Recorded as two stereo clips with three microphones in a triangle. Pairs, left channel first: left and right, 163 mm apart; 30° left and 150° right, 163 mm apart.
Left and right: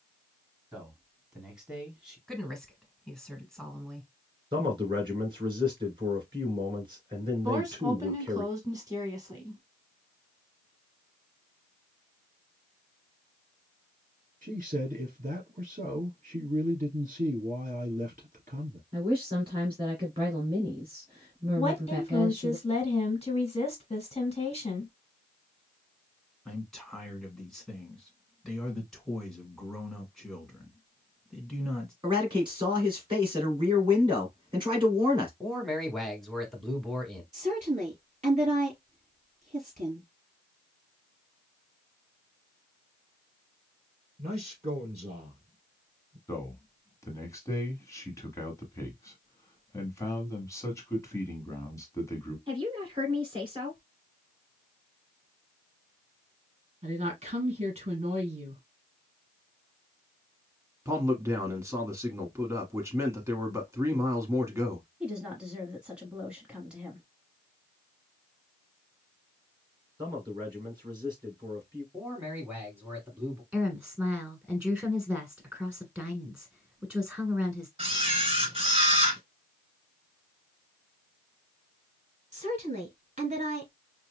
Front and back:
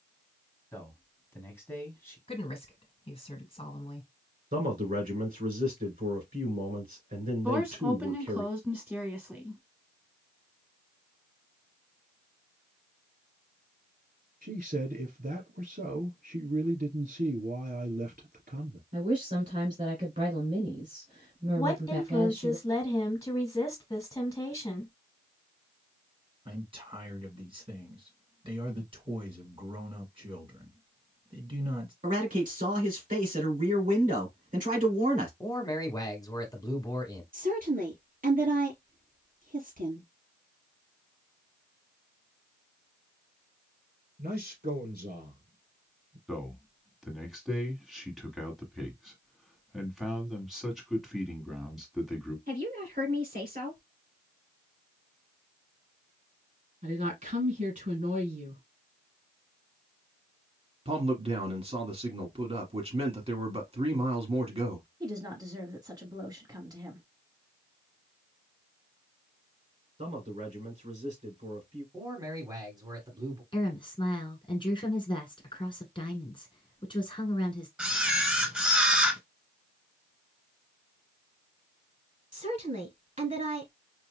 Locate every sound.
0.7 s a man speaking: 15° right, 1.6 m
2.3 s a woman speaking: 5° left, 1.5 m
4.5 s a man speaking: 145° right, 2.5 m
7.4 s a woman speaking: 90° right, 1.1 m
14.4 s a man speaking: 125° right, 2.5 m
18.9 s a woman speaking: 140° right, 1.9 m
21.6 s a woman speaking: 85° left, 1.8 m
26.4 s a man speaking: 175° left, 1.9 m
32.0 s a man speaking: 145° right, 2 m
35.4 s a man speaking: 5° left, 1.2 m
37.3 s a woman speaking: 130° right, 3.5 m
44.2 s a man speaking: 140° right, 3.5 m
46.3 s a man speaking: 125° left, 1.2 m
52.5 s a woman speaking: 145° right, 2 m
56.8 s a woman speaking: 130° right, 2.5 m
60.9 s a man speaking: 150° right, 1.2 m
65.0 s a woman speaking: 165° right, 1.1 m
70.0 s a man speaking: 145° right, 2.5 m
71.9 s a man speaking: 150° right, 1.5 m
73.5 s a woman speaking: 10° right, 1.4 m
77.8 s a camera shutter: 70° right, 1.0 m
82.3 s a woman speaking: 125° right, 1.7 m